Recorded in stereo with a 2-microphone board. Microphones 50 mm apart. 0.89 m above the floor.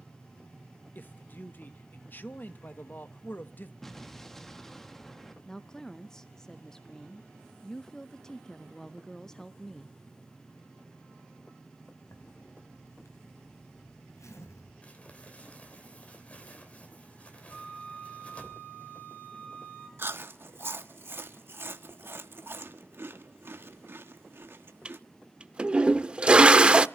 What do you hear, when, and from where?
0.9 s a man speaking: 40° left (ahead or behind), 1.1 m
3.8 s an explosion: 10° left (ahead or behind), 1.0 m
5.5 s a woman speaking: 10° left (ahead or behind), 0.6 m
12.0 s a zipper: 85° left, 4 m
14.8 s crumpling: 25° left (ahead or behind), 3 m
17.5 s a flute: 30° left (ahead or behind), 3 m
20.0 s chewing: 50° right (ahead or behind), 1.1 m
24.9 s a toilet flushing: 20° right (ahead or behind), 0.5 m